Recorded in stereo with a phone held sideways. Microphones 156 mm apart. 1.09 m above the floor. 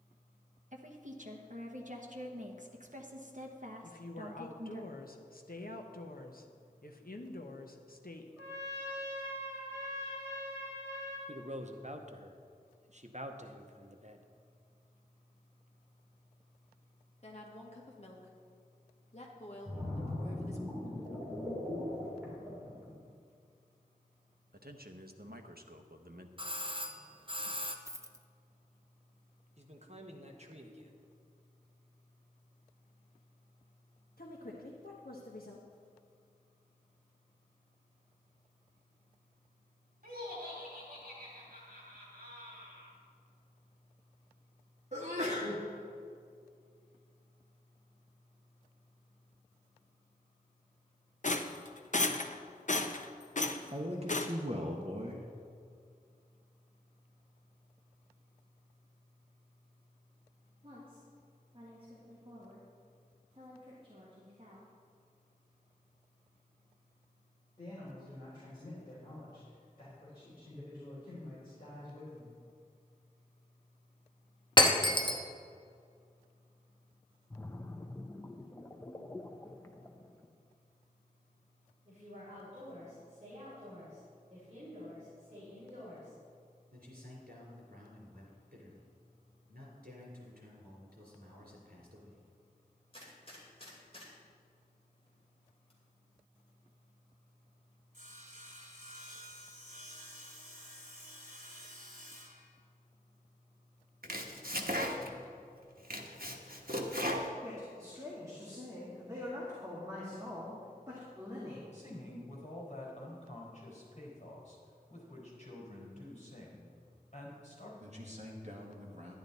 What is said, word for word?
Every feature or every gesture it makes expresses steadfast, If you are outdoors, stay outdoors. If indoors, stay... Peter rose and bowed to her, and she bowed to him from the bed. Then add one cup of milk. Let boil and pour over this... Attention is the microscope of the men... He's been climbing that tree again. Tell me quickly, what was the result? I like it too well, boy. Once, while I was swiftly forward, fell on Kirk George and he fell. The animals do not transmit their knowledge. That which each individual accumulates dies with them. If you are outdoors, stay outdoors. If indoors, stay indoors. Then she sank down on the ground and wept bitterly, not daring to return home until some hours had passed away. Wait, strange to say, they are not called mice at all, but Lenny. Singing with all that unconscious pathos with which children do sing, and startled. Then she sank down on the ground.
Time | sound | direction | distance
0.7 | a woman speaking | 55° right (ahead or behind) | 1.0 m
3.8 | a woman speaking | 70° left (ahead or behind) | 0.9 m
8.4 | a trumpet | 15° right (ahead or behind) | 3 m
11.3 | a man speaking | 50° right (ahead or behind) | 0.8 m
17.2 | a woman speaking | 45° left (ahead or behind) | 1.7 m
19.6 | a splash | 5° right (ahead or behind) | 3 m
24.5 | a man speaking | 75° right (ahead or behind) | 0.8 m
26.4 | a doorbell | 35° right (ahead or behind) | 0.6 m
27.9 | a dropped coin | 20° right (ahead or behind) | 0.6 m
29.6 | a man speaking | 45° right (ahead or behind) | 1.2 m
34.2 | a woman speaking | 75° left (ahead or behind) | 1.1 m
40.0 | laughter | 70° right (ahead or behind) | 2.5 m
44.9 | a sneeze | 50° right (ahead or behind) | 2.5 m
51.2 | a rattle | 55° left (ahead or behind) | 0.6 m
53.7 | a man speaking | 40° right (ahead or behind) | 0.9 m
60.6 | a woman speaking | 35° right (ahead or behind) | 1.9 m
67.6 | a man speaking | 30° left (ahead or behind) | 3.5 m
74.6 | breaking glass | 30° left (ahead or behind) | 0.8 m
77.3 | a splash | 15° left (ahead or behind) | 0.6 m
81.8 | a woman speaking | 50° right (ahead or behind) | 3 m
86.7 | a man speaking | 75° right (ahead or behind) | 3.5 m
92.9 | a gunshot | 35° left (ahead or behind) | 2.5 m
97.9 | sawing | 55° right (ahead or behind) | 2.5 m
104.0 | chopping | 70° right (ahead or behind) | 1.0 m
107.4 | a man speaking | 20° right (ahead or behind) | 1.8 m
111.7 | a man speaking | 45° left (ahead or behind) | 4 m
117.8 | a man speaking | 45° right (ahead or behind) | 1.9 m